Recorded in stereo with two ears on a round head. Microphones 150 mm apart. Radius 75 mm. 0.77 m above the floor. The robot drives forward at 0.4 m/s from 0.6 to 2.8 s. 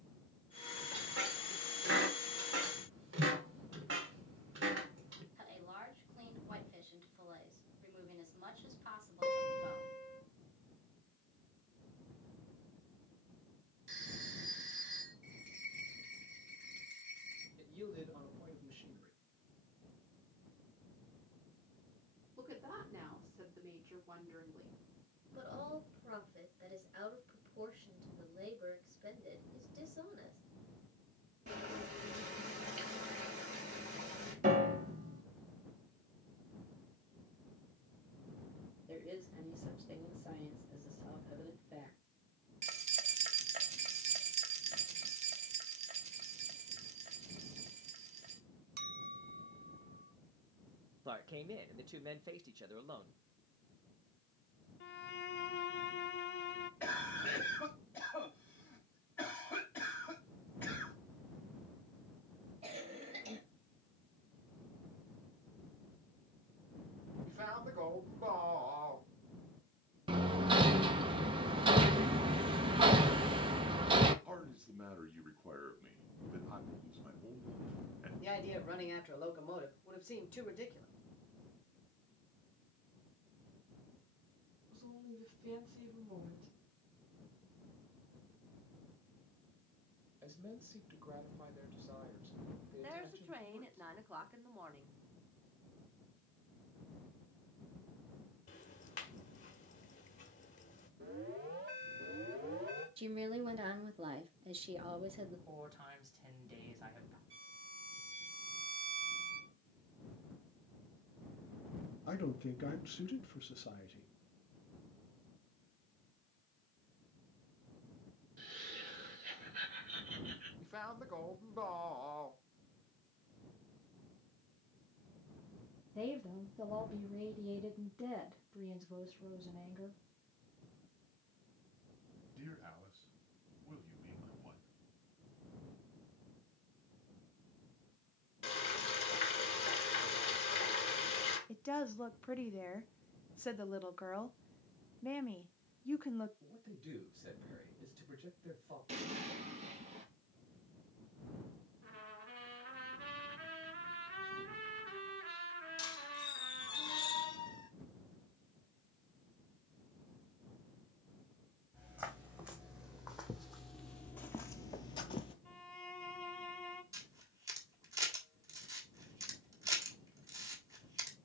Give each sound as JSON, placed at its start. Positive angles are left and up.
{"t": 0.9, "sound": "a squeak", "side_deg": -65, "distance_m": 1.8}
{"t": 5.3, "sound": "a woman speaking", "side_deg": -45, "distance_m": 5.5}
{"t": 9.2, "sound": "a guitar", "side_deg": -5, "distance_m": 3.0}
{"t": 13.9, "sound": "a phone ringing", "side_deg": -70, "distance_m": 2.5}
{"t": 15.2, "sound": "a bell", "side_deg": -5, "distance_m": 2.0}
{"t": 17.6, "sound": "a man speaking", "side_deg": -40, "distance_m": 4.5}
{"t": 22.4, "sound": "a woman speaking", "side_deg": -20, "distance_m": 2.0}
{"t": 25.3, "sound": "a woman speaking", "side_deg": -50, "distance_m": 3.5}
{"t": 31.5, "sound": "boiling", "side_deg": -50, "distance_m": 4.0}
{"t": 34.4, "sound": "a piano", "side_deg": -50, "distance_m": 1.1}
{"t": 38.9, "sound": "a woman speaking", "side_deg": -15, "distance_m": 4.5}
{"t": 42.6, "sound": "keys jangling", "side_deg": -40, "distance_m": 0.6}
{"t": 48.8, "sound": "a clink", "side_deg": -60, "distance_m": 1.0}
{"t": 51.0, "sound": "a man speaking", "side_deg": -25, "distance_m": 0.7}
{"t": 54.8, "sound": "a violin", "side_deg": 65, "distance_m": 0.6}
{"t": 56.8, "sound": "a cough", "side_deg": 10, "distance_m": 3.0}
{"t": 62.6, "sound": "a cough", "side_deg": -40, "distance_m": 1.7}
{"t": 67.2, "sound": "a man speaking", "side_deg": -45, "distance_m": 4.5}
{"t": 70.1, "sound": "hammering", "side_deg": -30, "distance_m": 0.7}
{"t": 74.2, "sound": "a man speaking", "side_deg": -5, "distance_m": 1.6}
{"t": 78.2, "sound": "a man speaking", "side_deg": 10, "distance_m": 2.0}
{"t": 84.7, "sound": "a woman speaking", "side_deg": -35, "distance_m": 4.5}
{"t": 90.2, "sound": "a woman speaking", "side_deg": -15, "distance_m": 2.5}
{"t": 92.8, "sound": "a woman speaking", "side_deg": -10, "distance_m": 1.3}
{"t": 98.5, "sound": "ticking", "side_deg": 45, "distance_m": 1.4}
{"t": 101.0, "sound": "an alarm", "side_deg": -65, "distance_m": 3.0}
{"t": 103.0, "sound": "a woman speaking", "side_deg": -35, "distance_m": 1.2}
{"t": 105.5, "sound": "a man speaking", "side_deg": -25, "distance_m": 5.0}
{"t": 107.3, "sound": "a violin", "side_deg": -40, "distance_m": 5.5}
{"t": 112.1, "sound": "a man speaking", "side_deg": 60, "distance_m": 1.0}
{"t": 118.4, "sound": "laughter", "side_deg": -55, "distance_m": 2.5}
{"t": 120.6, "sound": "a man speaking", "side_deg": 0, "distance_m": 1.1}
{"t": 126.0, "sound": "a woman speaking", "side_deg": -5, "distance_m": 1.4}
{"t": 132.4, "sound": "a man speaking", "side_deg": -20, "distance_m": 3.5}
{"t": 138.4, "sound": "frying", "side_deg": 40, "distance_m": 1.7}
{"t": 141.5, "sound": "a woman speaking", "side_deg": 10, "distance_m": 0.8}
{"t": 146.4, "sound": "a man speaking", "side_deg": -45, "distance_m": 4.5}
{"t": 148.9, "sound": "an explosion", "side_deg": -40, "distance_m": 1.3}
{"t": 151.8, "sound": "a trumpet", "side_deg": -65, "distance_m": 3.5}
{"t": 155.8, "sound": "a squeak", "side_deg": 25, "distance_m": 0.5}
{"t": 161.7, "sound": "footsteps", "side_deg": -10, "distance_m": 2.5}
{"t": 165.4, "sound": "a violin", "side_deg": 5, "distance_m": 1.2}
{"t": 166.9, "sound": "a camera shutter", "side_deg": -20, "distance_m": 1.8}